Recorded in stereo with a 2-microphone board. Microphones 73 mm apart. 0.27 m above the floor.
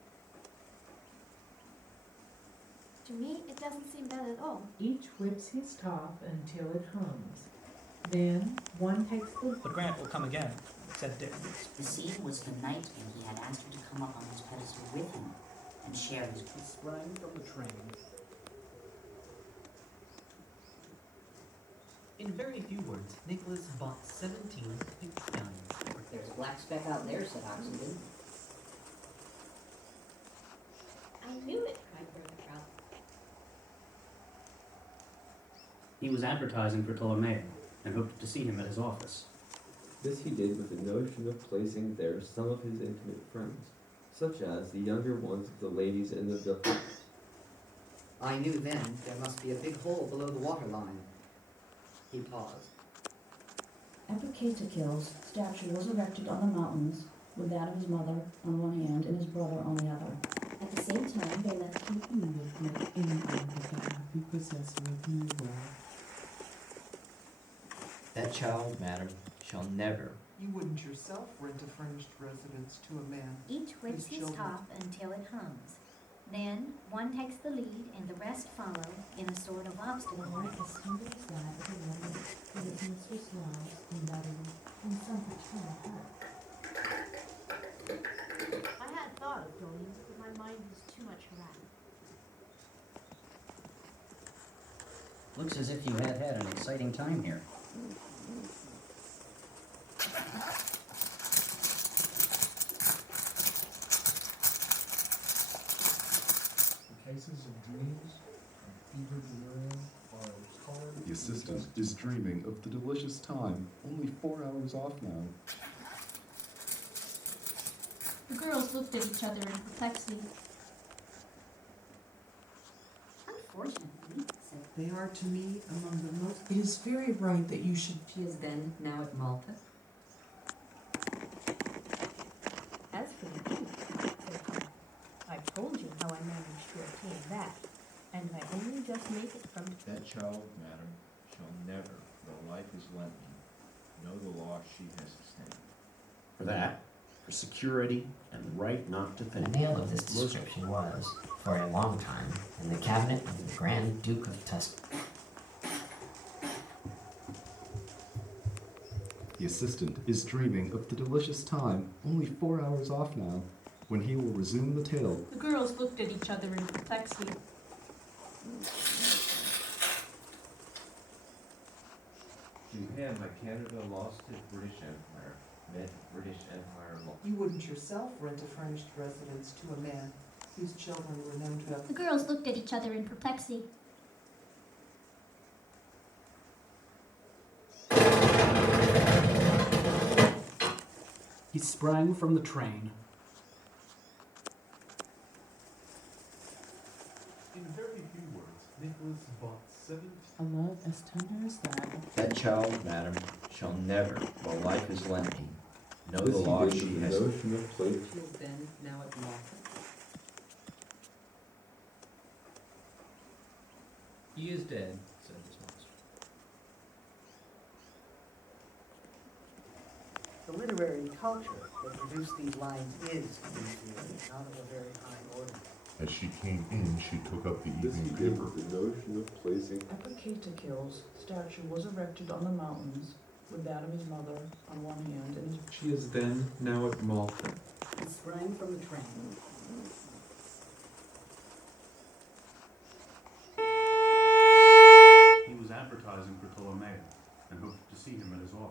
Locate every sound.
3.0 s a woman speaking: 10° left (ahead or behind), 1.8 m
4.8 s a woman speaking: 20° left (ahead or behind), 3.5 m
9.6 s a man speaking: 15° left (ahead or behind), 1.0 m
11.8 s a man speaking: 35° left (ahead or behind), 2 m
16.5 s a man speaking: 10° left (ahead or behind), 1.0 m
22.2 s a man speaking: 10° left (ahead or behind), 1.7 m
26.1 s a man speaking: 30° left (ahead or behind), 5 m
31.2 s a woman speaking: 40° left (ahead or behind), 5.5 m
36.0 s a man speaking: 35° left (ahead or behind), 4 m
40.0 s a man speaking: 30° left (ahead or behind), 4.5 m
46.6 s a gunshot: 35° left (ahead or behind), 4 m
48.2 s a man speaking: 25° left (ahead or behind), 3 m
54.1 s a woman speaking: 45° left (ahead or behind), 4.5 m
60.6 s a woman speaking: 35° left (ahead or behind), 5 m
62.1 s a woman speaking: 20° left (ahead or behind), 6 m
68.2 s a man speaking: centre (ahead or behind), 1.6 m
70.4 s a woman speaking: 20° left (ahead or behind), 2.0 m
73.5 s a woman speaking: 10° left (ahead or behind), 1.5 m
80.2 s a woman speaking: 15° left (ahead or behind), 4 m
86.2 s typing on a keyboard: 45° left (ahead or behind), 2.5 m
88.8 s a woman speaking: centre (ahead or behind), 2 m
95.4 s a man speaking: 30° left (ahead or behind), 1.4 m
100.0 s a zipper: 45° left (ahead or behind), 0.5 m
106.9 s a man speaking: 50° left (ahead or behind), 3 m
111.0 s a man speaking: 5° right (ahead or behind), 1.0 m
115.5 s a zipper: 40° left (ahead or behind), 0.9 m
118.3 s a woman speaking: 55° left (ahead or behind), 2.5 m
123.3 s a woman speaking: 35° left (ahead or behind), 1.9 m
124.8 s a woman speaking: 10° left (ahead or behind), 2.5 m
126.5 s a woman speaking: 55° left (ahead or behind), 3 m
128.1 s a man speaking: 35° left (ahead or behind), 2.5 m
132.9 s a woman speaking: 20° right (ahead or behind), 1.6 m
139.9 s a man speaking: 15° left (ahead or behind), 3 m
146.4 s a man speaking: 40° left (ahead or behind), 1.4 m
149.4 s a man speaking: 40° left (ahead or behind), 2 m
154.9 s a rattle: 10° left (ahead or behind), 3.5 m
156.8 s a cupboard door: 50° right (ahead or behind), 0.9 m
159.4 s a man speaking: 5° right (ahead or behind), 2.0 m
165.3 s a woman speaking: 30° left (ahead or behind), 1.5 m
168.6 s tearing paper: 35° left (ahead or behind), 2 m
172.7 s a man speaking: 15° left (ahead or behind), 4 m
177.2 s a woman speaking: 35° left (ahead or behind), 5 m
181.9 s a woman speaking: 10° left (ahead or behind), 1.8 m
187.9 s a rattle: 30° left (ahead or behind), 4 m
191.5 s a man speaking: 5° right (ahead or behind), 1.5 m
197.5 s a man speaking: 25° left (ahead or behind), 2 m
200.4 s a woman speaking: 45° left (ahead or behind), 1.4 m
202.2 s a man speaking: centre (ahead or behind), 1.3 m
206.2 s a man speaking: 30° left (ahead or behind), 4.5 m
208.0 s a man speaking: 20° left (ahead or behind), 3 m
214.4 s a man speaking: 15° left (ahead or behind), 4 m
220.5 s a man speaking: 20° right (ahead or behind), 1.3 m
226.0 s a man speaking: 25° right (ahead or behind), 1.3 m
227.8 s a man speaking: 35° left (ahead or behind), 3 m
229.9 s a woman speaking: 15° right (ahead or behind), 1.5 m
235.7 s a man speaking: 20° left (ahead or behind), 3.5 m
238.0 s a man speaking: 20° left (ahead or behind), 4 m
243.6 s a violin: 35° left (ahead or behind), 0.7 m
245.5 s a man speaking: 10° right (ahead or behind), 1.5 m